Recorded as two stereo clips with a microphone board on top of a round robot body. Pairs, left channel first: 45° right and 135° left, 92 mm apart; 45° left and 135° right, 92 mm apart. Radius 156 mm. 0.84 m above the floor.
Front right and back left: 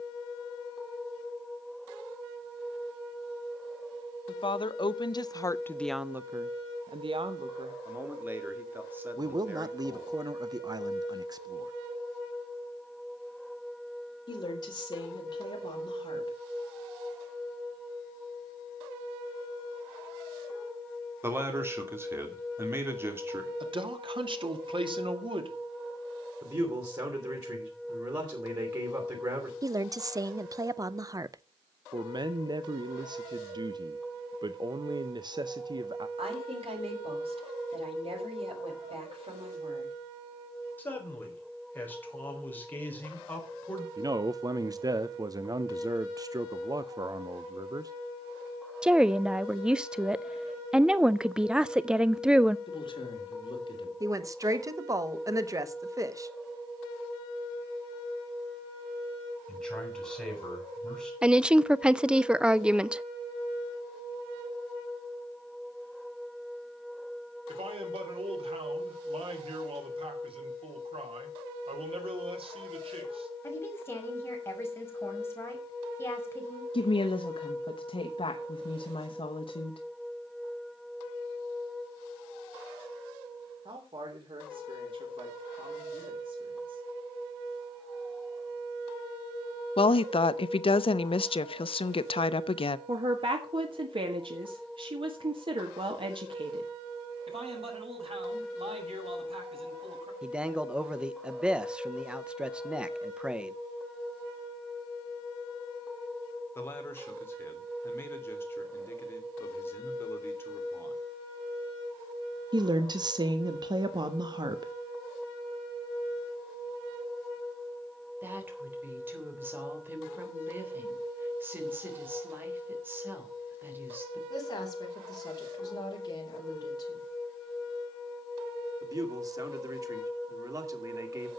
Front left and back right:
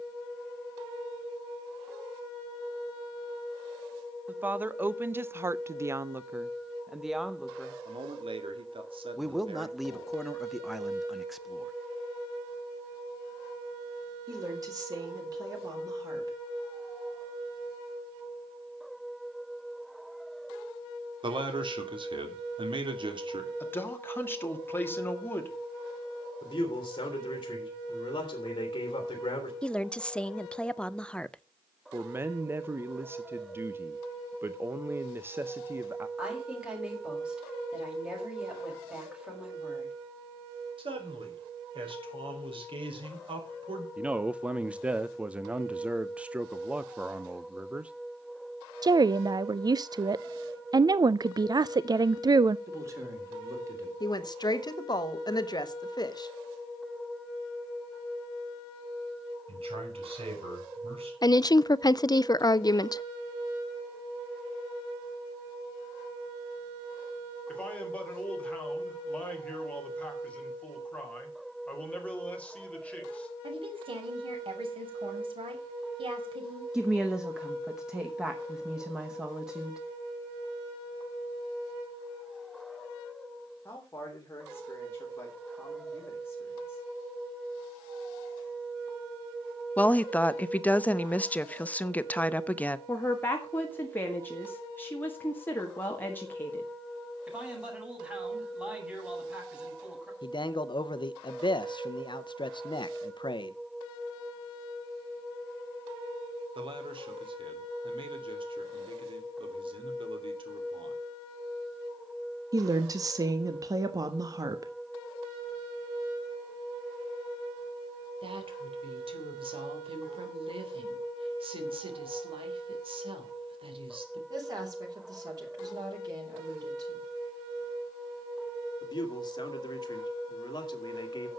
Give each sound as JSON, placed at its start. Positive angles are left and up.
{"t": 4.3, "sound": "a woman speaking", "azimuth_deg": -65, "distance_m": 1.2}
{"t": 7.8, "sound": "a man speaking", "azimuth_deg": -155, "distance_m": 2.5}
{"t": 9.2, "sound": "a man speaking", "azimuth_deg": 135, "distance_m": 1.0}
{"t": 14.3, "sound": "a woman speaking", "azimuth_deg": -85, "distance_m": 4.0}
{"t": 21.2, "sound": "a man speaking", "azimuth_deg": -160, "distance_m": 3.0}
{"t": 23.6, "sound": "a man speaking", "azimuth_deg": 110, "distance_m": 2.5}
{"t": 26.4, "sound": "a man speaking", "azimuth_deg": 90, "distance_m": 3.5}
{"t": 29.6, "sound": "a woman speaking", "azimuth_deg": 120, "distance_m": 0.8}
{"t": 31.9, "sound": "a man speaking", "azimuth_deg": 165, "distance_m": 0.8}
{"t": 36.2, "sound": "a woman speaking", "azimuth_deg": 145, "distance_m": 6.5}
{"t": 40.8, "sound": "a man speaking", "azimuth_deg": -115, "distance_m": 5.0}
{"t": 44.0, "sound": "a man speaking", "azimuth_deg": 155, "distance_m": 0.7}
{"t": 48.8, "sound": "a woman speaking", "azimuth_deg": -150, "distance_m": 0.5}
{"t": 52.7, "sound": "a man speaking", "azimuth_deg": -80, "distance_m": 3.5}
{"t": 54.0, "sound": "a woman speaking", "azimuth_deg": 85, "distance_m": 1.5}
{"t": 59.5, "sound": "a man speaking", "azimuth_deg": -125, "distance_m": 7.5}
{"t": 61.2, "sound": "a woman speaking", "azimuth_deg": 60, "distance_m": 0.7}
{"t": 67.5, "sound": "a man speaking", "azimuth_deg": 120, "distance_m": 4.0}
{"t": 73.4, "sound": "a woman speaking", "azimuth_deg": -110, "distance_m": 5.5}
{"t": 76.7, "sound": "a woman speaking", "azimuth_deg": -55, "distance_m": 1.4}
{"t": 83.7, "sound": "a man speaking", "azimuth_deg": 110, "distance_m": 4.0}
{"t": 89.8, "sound": "a woman speaking", "azimuth_deg": -30, "distance_m": 0.8}
{"t": 92.9, "sound": "a woman speaking", "azimuth_deg": 110, "distance_m": 1.9}
{"t": 97.3, "sound": "a man speaking", "azimuth_deg": 145, "distance_m": 7.5}
{"t": 100.2, "sound": "a man speaking", "azimuth_deg": 55, "distance_m": 1.0}
{"t": 106.5, "sound": "a man speaking", "azimuth_deg": -110, "distance_m": 3.0}
{"t": 112.5, "sound": "a woman speaking", "azimuth_deg": 175, "distance_m": 1.2}
{"t": 118.2, "sound": "a woman speaking", "azimuth_deg": -155, "distance_m": 3.5}
{"t": 124.3, "sound": "a woman speaking", "azimuth_deg": -90, "distance_m": 4.5}
{"t": 128.8, "sound": "a man speaking", "azimuth_deg": 85, "distance_m": 2.5}